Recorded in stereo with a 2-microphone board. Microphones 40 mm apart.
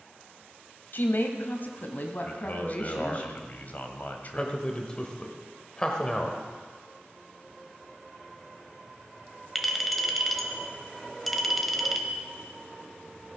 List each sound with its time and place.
0.9 s a woman speaking: 55° left (ahead or behind), 1.5 m; by 3.2 s 35° left (ahead or behind), 3 m
2.2 s a man speaking: 45° left (ahead or behind), 1.5 m
4.4 s a man speaking: 20° left (ahead or behind), 1.5 m
9.6 s a clink: centre (ahead or behind), 1.2 m